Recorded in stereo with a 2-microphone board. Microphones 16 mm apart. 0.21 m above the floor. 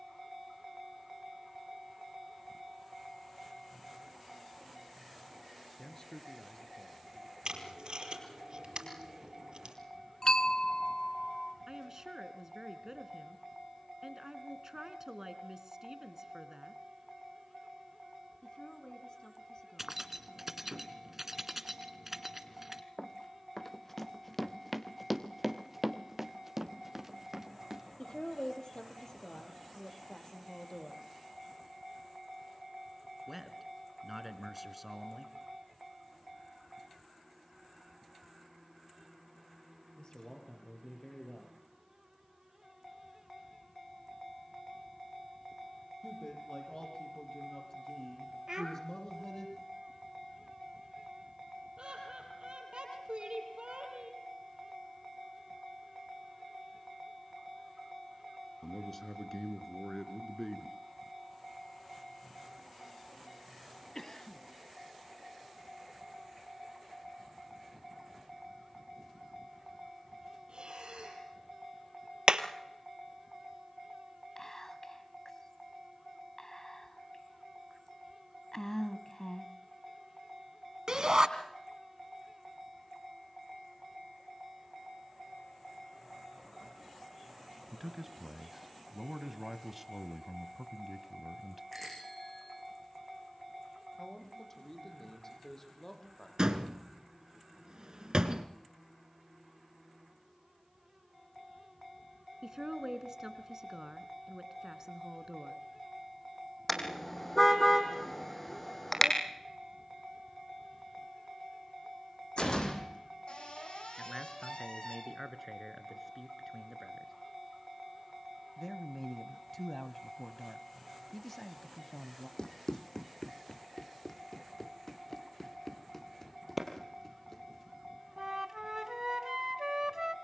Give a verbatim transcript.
Don't scrutinize the phone. I am sure it was very good of him, and I will try to like Miss Stevens for that. He threw away the stump of his cigar. He threw away the stump of his cigar toward the fastened hall door. Webbed, nodded Mercer solemnly. Mister Walcott will do very well. Cupid, like all people given up to gain, he was muddle-headed. That's pretty funny. Let us have a game of War It with the baby. Okay. He took his place, lowered his rifle slowly from a perpendicular and... How wonderful to read the names of those who loved Frank. He threw away the stump of his cigar and went to fasten the hall door. At last Dante is made the arbitrator of the dispute between the brothers. There remaining about two hours before dark, he decided to push on his walk.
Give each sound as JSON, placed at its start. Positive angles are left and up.
{"t": 5.8, "sound": "a man speaking", "side_deg": 35, "distance_m": 2.5}
{"t": 7.5, "sound": "tape being pulled", "side_deg": -55, "distance_m": 5.0}
{"t": 10.2, "sound": "a bell", "side_deg": 55, "distance_m": 0.7}
{"t": 11.7, "sound": "a woman speaking", "side_deg": -35, "distance_m": 2.5}
{"t": 18.4, "sound": "a woman speaking", "side_deg": 50, "distance_m": 1.9}
{"t": 19.8, "sound": "keys jangling", "side_deg": -20, "distance_m": 1.6}
{"t": 23.0, "sound": "running footsteps", "side_deg": 30, "distance_m": 1.8}
{"t": 28.0, "sound": "a woman speaking", "side_deg": 60, "distance_m": 5.0}
{"t": 33.3, "sound": "a man speaking", "side_deg": -5, "distance_m": 3.0}
{"t": 40.0, "sound": "a man speaking", "side_deg": 55, "distance_m": 5.0}
{"t": 46.0, "sound": "a man speaking", "side_deg": 55, "distance_m": 6.5}
{"t": 48.5, "sound": "a child speaking", "side_deg": -35, "distance_m": 2.5}
{"t": 51.8, "sound": "laughter", "side_deg": -80, "distance_m": 7.0}
{"t": 58.6, "sound": "a man speaking", "side_deg": 15, "distance_m": 3.5}
{"t": 64.0, "sound": "a cough", "side_deg": 25, "distance_m": 1.4}
{"t": 70.5, "sound": "breathing", "side_deg": -70, "distance_m": 6.0}
{"t": 72.3, "sound": "hammering", "side_deg": -55, "distance_m": 1.5}
{"t": 74.4, "sound": "whispering", "side_deg": 25, "distance_m": 1.5}
{"t": 80.9, "sound": "a shout", "side_deg": -45, "distance_m": 2.5}
{"t": 87.7, "sound": "a man speaking", "side_deg": -10, "distance_m": 1.3}
{"t": 91.7, "sound": "a bicycle bell", "side_deg": 10, "distance_m": 9.5}
{"t": 94.0, "sound": "a man speaking", "side_deg": 25, "distance_m": 6.5}
{"t": 96.4, "sound": "a door slam", "side_deg": -55, "distance_m": 1.7}
{"t": 102.4, "sound": "a woman speaking", "side_deg": -35, "distance_m": 2.0}
{"t": 106.7, "sound": "a car horn", "side_deg": 20, "distance_m": 4.5}
{"t": 112.4, "sound": "a door slam", "side_deg": 75, "distance_m": 6.5}
{"t": 114.0, "sound": "a man speaking", "side_deg": 0, "distance_m": 2.5}
{"t": 118.6, "sound": "a man speaking", "side_deg": 15, "distance_m": 1.0}
{"t": 122.4, "sound": "running footsteps", "side_deg": 60, "distance_m": 0.5}
{"t": 126.6, "sound": "a clap", "side_deg": -5, "distance_m": 4.0}
{"t": 128.2, "sound": "a flute", "side_deg": -35, "distance_m": 1.0}